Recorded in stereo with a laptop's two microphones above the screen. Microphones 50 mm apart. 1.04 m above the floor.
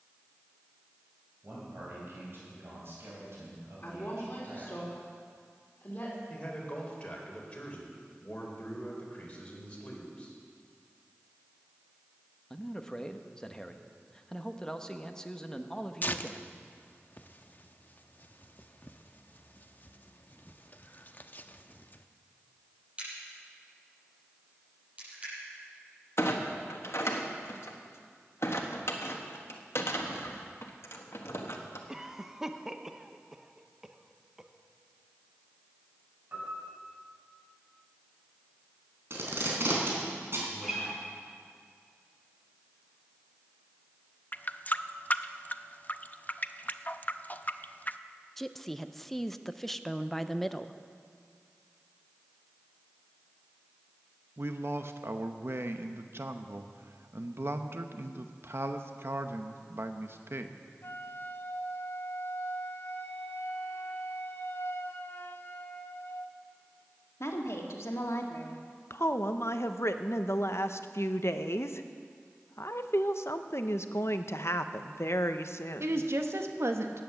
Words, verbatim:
One party came to the gaunt skeleton of I the want ancient my dragon. stock and let He had a golf jacket of jersey, worn through at the creases in the sleeves. I'm not afraid, said Harry, and I hope that I'll see Aunt Susan and all of you again. Gypsy had seized the fishbone by the middle. We lost our way in the jungle and blundered into the palace gardens by mistake. Madam Page is in the library. Poem I have written in the last few days. I feel something is going to happen very soon. It is just as pleasant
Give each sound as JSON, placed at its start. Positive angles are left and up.
{"t": 1.4, "sound": "a man speaking", "side_deg": -45, "distance_m": 5.5}
{"t": 3.8, "sound": "a woman speaking", "side_deg": 40, "distance_m": 3.5}
{"t": 6.3, "sound": "a man speaking", "side_deg": 25, "distance_m": 4.0}
{"t": 12.5, "sound": "a man speaking", "side_deg": 15, "distance_m": 1.2}
{"t": 16.0, "sound": "tearing paper", "side_deg": 40, "distance_m": 0.6}
{"t": 23.0, "sound": "a crack", "side_deg": -25, "distance_m": 7.5}
{"t": 26.2, "sound": "a clunk", "side_deg": 60, "distance_m": 1.2}
{"t": 31.9, "sound": "a cough", "side_deg": -10, "distance_m": 0.9}
{"t": 36.3, "sound": "a piano", "side_deg": -35, "distance_m": 6.5}
{"t": 39.1, "sound": "tape being pulled", "side_deg": -55, "distance_m": 4.0}
{"t": 40.5, "sound": "a guitar", "side_deg": -5, "distance_m": 4.0}
{"t": 44.3, "sound": "a running tap", "side_deg": 35, "distance_m": 0.5}
{"t": 48.4, "sound": "a woman speaking", "side_deg": 5, "distance_m": 0.6}
{"t": 54.4, "sound": "a man speaking", "side_deg": -55, "distance_m": 0.8}
{"t": 60.8, "sound": "a flute", "side_deg": 45, "distance_m": 0.7}
{"t": 67.2, "sound": "a woman speaking", "side_deg": 70, "distance_m": 1.8}
{"t": 68.9, "sound": "a woman speaking", "side_deg": 60, "distance_m": 0.7}
{"t": 75.8, "sound": "a woman speaking", "side_deg": -65, "distance_m": 1.2}